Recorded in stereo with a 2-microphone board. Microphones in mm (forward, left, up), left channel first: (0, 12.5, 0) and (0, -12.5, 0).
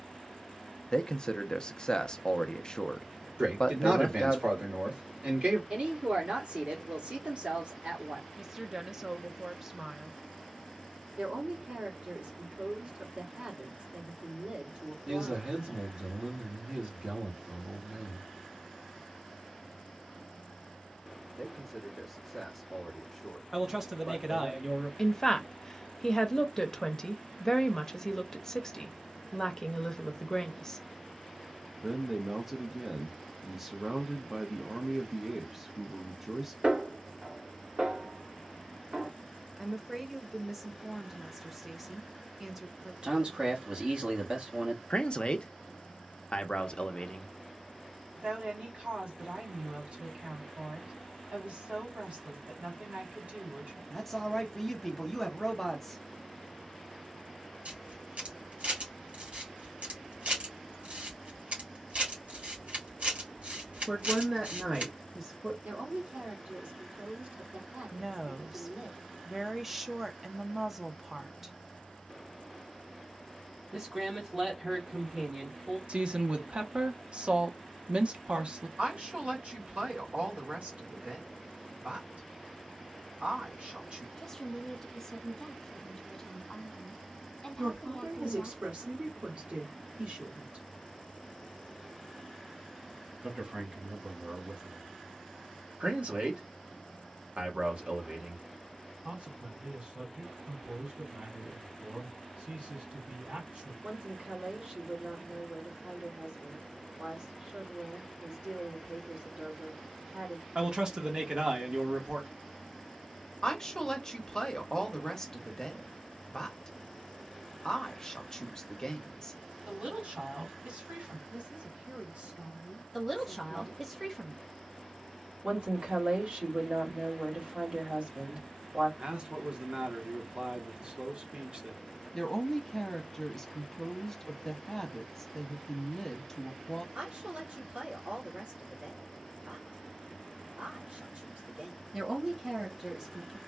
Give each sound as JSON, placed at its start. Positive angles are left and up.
{"t": 0.9, "sound": "a man speaking", "side_deg": 30, "distance_m": 0.5}
{"t": 3.4, "sound": "a man speaking", "side_deg": -65, "distance_m": 1.7}
{"t": 5.7, "sound": "a woman speaking", "side_deg": -50, "distance_m": 2.0}
{"t": 8.4, "sound": "a woman speaking", "side_deg": -30, "distance_m": 0.6}
{"t": 11.2, "sound": "a woman speaking", "side_deg": -55, "distance_m": 2.0}
{"t": 15.1, "sound": "a man speaking", "side_deg": -50, "distance_m": 1.3}
{"t": 21.4, "sound": "a man speaking", "side_deg": 0, "distance_m": 1.1}
{"t": 23.5, "sound": "a man speaking", "side_deg": -20, "distance_m": 0.8}
{"t": 25.0, "sound": "a woman speaking", "side_deg": 20, "distance_m": 0.6}
{"t": 31.8, "sound": "a man speaking", "side_deg": -15, "distance_m": 0.6}
{"t": 36.6, "sound": "a snare drum", "side_deg": -80, "distance_m": 2.0}
{"t": 39.6, "sound": "a woman speaking", "side_deg": -10, "distance_m": 0.7}
{"t": 43.0, "sound": "a man speaking", "side_deg": -45, "distance_m": 1.1}
{"t": 44.9, "sound": "a man speaking", "side_deg": 40, "distance_m": 0.6}
{"t": 48.1, "sound": "a woman speaking", "side_deg": -75, "distance_m": 2.5}
{"t": 53.9, "sound": "a man speaking", "side_deg": 10, "distance_m": 0.8}
{"t": 57.6, "sound": "a camera shutter", "side_deg": -70, "distance_m": 2.0}
{"t": 63.9, "sound": "a woman speaking", "side_deg": -30, "distance_m": 0.8}
{"t": 65.6, "sound": "a woman speaking", "side_deg": -70, "distance_m": 1.8}
{"t": 67.9, "sound": "a woman speaking", "side_deg": -15, "distance_m": 0.5}
{"t": 73.7, "sound": "a man speaking", "side_deg": -25, "distance_m": 1.3}
{"t": 75.9, "sound": "a woman speaking", "side_deg": -50, "distance_m": 0.7}
{"t": 78.8, "sound": "a woman speaking", "side_deg": -65, "distance_m": 1.7}
{"t": 84.2, "sound": "a woman speaking", "side_deg": 15, "distance_m": 1.5}
{"t": 87.6, "sound": "a woman speaking", "side_deg": -75, "distance_m": 1.5}
{"t": 93.2, "sound": "a man speaking", "side_deg": -35, "distance_m": 1.2}
{"t": 95.8, "sound": "a man speaking", "side_deg": -65, "distance_m": 1.1}
{"t": 99.0, "sound": "a man speaking", "side_deg": -75, "distance_m": 2.5}
{"t": 103.8, "sound": "a woman speaking", "side_deg": -50, "distance_m": 2.0}
{"t": 110.5, "sound": "a man speaking", "side_deg": -45, "distance_m": 1.0}
{"t": 113.4, "sound": "a woman speaking", "side_deg": 20, "distance_m": 1.1}
{"t": 119.7, "sound": "a woman speaking", "side_deg": -75, "distance_m": 2.5}
{"t": 121.3, "sound": "a woman speaking", "side_deg": -70, "distance_m": 2.5}
{"t": 122.9, "sound": "a woman speaking", "side_deg": -5, "distance_m": 0.9}
{"t": 125.4, "sound": "a woman speaking", "side_deg": -65, "distance_m": 2.0}
{"t": 129.0, "sound": "a man speaking", "side_deg": -50, "distance_m": 0.9}
{"t": 132.1, "sound": "a woman speaking", "side_deg": 20, "distance_m": 0.7}
{"t": 136.9, "sound": "a woman speaking", "side_deg": -65, "distance_m": 1.7}
{"t": 141.9, "sound": "a woman speaking", "side_deg": -35, "distance_m": 1.0}